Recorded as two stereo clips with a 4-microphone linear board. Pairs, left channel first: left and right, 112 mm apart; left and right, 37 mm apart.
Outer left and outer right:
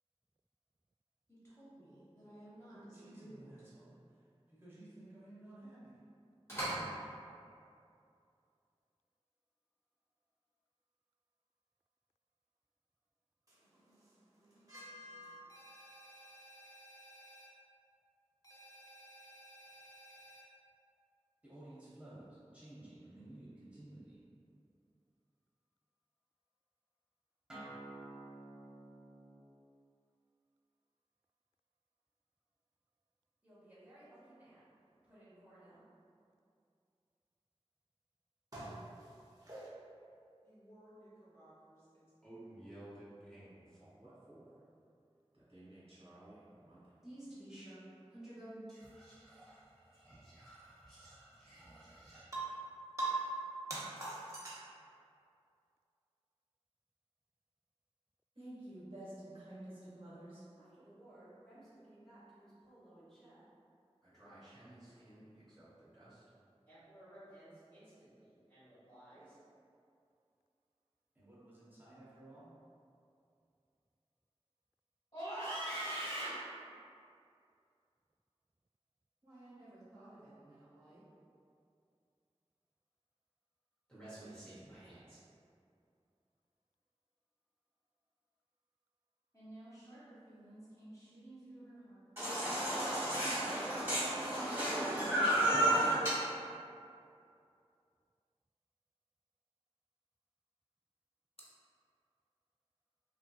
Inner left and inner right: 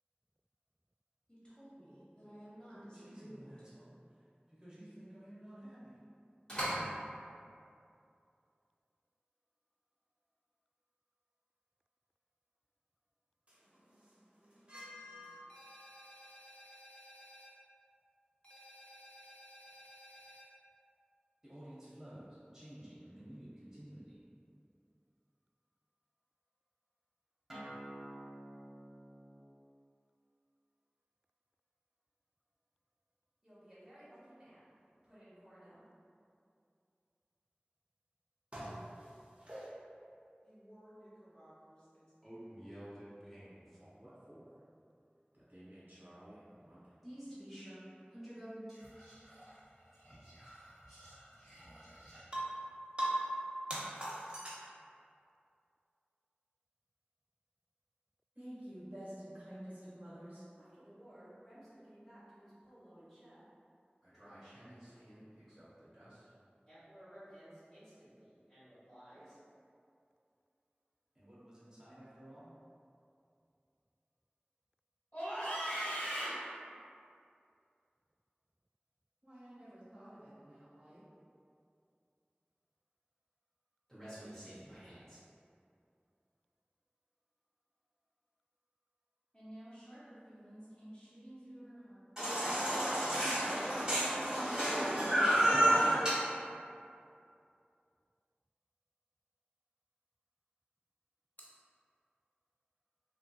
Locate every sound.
1.3 s a woman speaking: 30° left (ahead or behind), 1.0 m
2.7 s a man speaking: 20° right (ahead or behind), 0.8 m
6.5 s a door slam: 25° left (ahead or behind), 1.3 m
13.5 s a chime: 30° right (ahead or behind), 0.7 m
15.5 s a ringtone: 30° left (ahead or behind), 0.5 m
21.4 s a man speaking: 15° right (ahead or behind), 0.7 m
27.5 s a guitar: 5° right (ahead or behind), 0.7 m
33.4 s a woman speaking: 15° right (ahead or behind), 1.5 m
38.5 s dishes clattering: 35° right (ahead or behind), 0.8 m
40.4 s a woman speaking: 30° left (ahead or behind), 1.4 m
42.2 s a man speaking: 5° left (ahead or behind), 0.7 m
44.0 s a man speaking: 60° right (ahead or behind), 1.3 m
47.0 s a woman speaking: 5° right (ahead or behind), 1.3 m
48.7 s whispering: 5° left (ahead or behind), 1.4 m
52.3 s breaking glass: 30° right (ahead or behind), 0.6 m
58.4 s a woman speaking: 55° right (ahead or behind), 1.2 m
60.6 s a woman speaking: 5° left (ahead or behind), 1.3 m
64.0 s a man speaking: centre (ahead or behind), 1.9 m
66.7 s a man speaking: 20° left (ahead or behind), 1.6 m
71.2 s a man speaking: 20° right (ahead or behind), 0.6 m
75.1 s a scream: 40° left (ahead or behind), 1.6 m
79.2 s a woman speaking: 35° right (ahead or behind), 1.4 m
83.9 s a man speaking: 10° left (ahead or behind), 1.7 m
89.3 s a woman speaking: 30° left (ahead or behind), 0.7 m
92.2 s a baby crying: 20° right (ahead or behind), 1.6 m
96.0 s sawing: 25° right (ahead or behind), 1.5 m
101.4 s chewing: 55° left (ahead or behind), 0.5 m